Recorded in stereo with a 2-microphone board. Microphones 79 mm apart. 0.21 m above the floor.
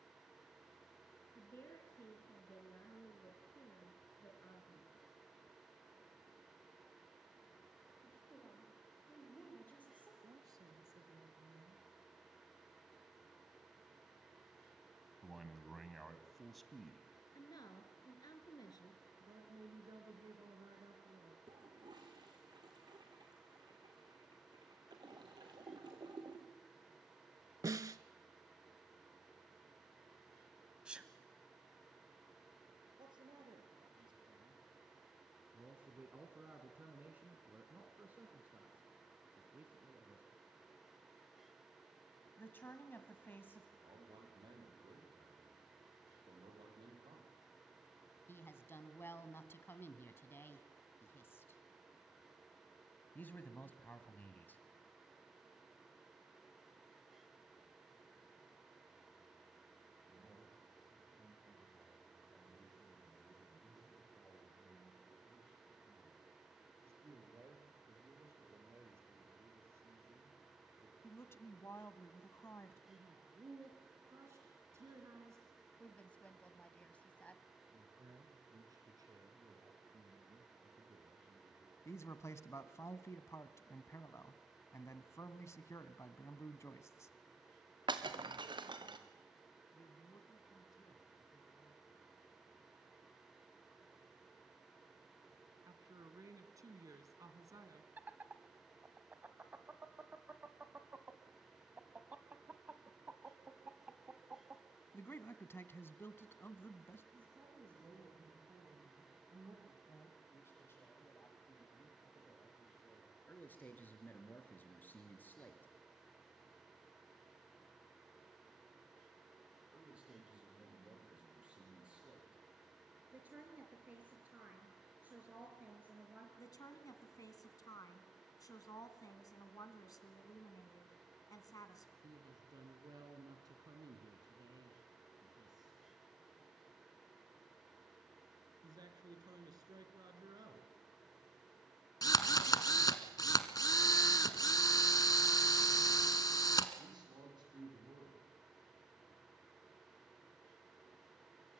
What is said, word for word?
The bare feet of the lion were clean but ugly. Oh no, this is awesome, said the old woman. The lion is running out at full speed. And now, in ample measure, that may be double big all right after all. What's the matter? Well, should we alter our determination, were it not for a circumstance which recently occurred? The turning of the face of all black men are dirty, so no black men come. He has done well not to come in here today, he hissed. These were the most powerful ladies. March sixteen forty-five, foundation of the Lord of Vincent Paul of Rome for the first time. He's doing well. His movements with the majesty of the leader seizing. He looked at me wildly with a cry of terror. Rule, crushed, tyrannized. We've been swindled, my dear, she said. My friend reached the chair without community at the door. These were placed about five feet apart and parallel, and then firmly secured by bamboo joists. After a reign of two years, Ahaziah The great architect has built it of the best. His shadows lowered him before me, and what my friend reached the chair without community at the door. Early stages of metamorphism are seen in slate. Early stages of metamorphism are seen in slate. The turning of the face of time shows all things in a one. The turning of the face of time shows all things in a wondrously illuminated and satisfied. He has done well not to come in here today, he hissed. He's actually trying to strike Roger out. These slugs fear the Lord.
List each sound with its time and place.
1.4 s a woman speaking: 35° left (ahead or behind), 2.5 m
8.0 s a woman speaking: 20° left (ahead or behind), 6 m
10.2 s a woman speaking: 55° right (ahead or behind), 3 m
15.2 s a man speaking: centre (ahead or behind), 1.2 m
17.4 s a woman speaking: 60° left (ahead or behind), 3 m
19.2 s a woman speaking: 65° right (ahead or behind), 3.5 m
21.5 s a toilet flushing: 65° right (ahead or behind), 3 m
27.6 s a snare drum: 50° right (ahead or behind), 0.7 m
30.9 s a sneeze: 15° right (ahead or behind), 1.2 m
33.0 s a man speaking: 75° right (ahead or behind), 4 m
35.5 s a man speaking: 25° right (ahead or behind), 1.9 m
42.4 s a woman speaking: 25° left (ahead or behind), 1.7 m
43.8 s a man speaking: 80° right, 7 m
48.3 s a woman speaking: 30° left (ahead or behind), 1.4 m
53.1 s a man speaking: 25° left (ahead or behind), 1.6 m
60.1 s a man speaking: centre (ahead or behind), 9 m
66.8 s a man speaking: 35° right (ahead or behind), 5 m
71.0 s a woman speaking: 35° left (ahead or behind), 1.1 m
72.9 s a man speaking: 40° right (ahead or behind), 3 m
75.8 s a woman speaking: 20° left (ahead or behind), 1.0 m
77.7 s a man speaking: 55° right (ahead or behind), 3 m
81.8 s a man speaking: 40° left (ahead or behind), 1.2 m
87.9 s breaking glass: 85° right, 2.5 m
89.7 s a man speaking: 55° left (ahead or behind), 2 m
95.7 s a woman speaking: 50° right (ahead or behind), 1.7 m
98.0 s laughter: 25° right (ahead or behind), 1.1 m
104.9 s a man speaking: 30° left (ahead or behind), 1.3 m
107.1 s a woman speaking: 25° right (ahead or behind), 9 m
109.7 s a man speaking: 30° left (ahead or behind), 6.5 m
113.3 s a man speaking: 25° left (ahead or behind), 3 m
119.7 s a man speaking: 15° right (ahead or behind), 8 m
123.1 s a woman speaking: 20° right (ahead or behind), 3.5 m
126.4 s a woman speaking: 50° left (ahead or behind), 2.5 m
132.0 s a woman speaking: 60° right (ahead or behind), 2 m
138.6 s a man speaking: 60° right (ahead or behind), 3 m
142.0 s a drill: 55° left (ahead or behind), 1.3 m
146.8 s a man speaking: 65° right (ahead or behind), 9.5 m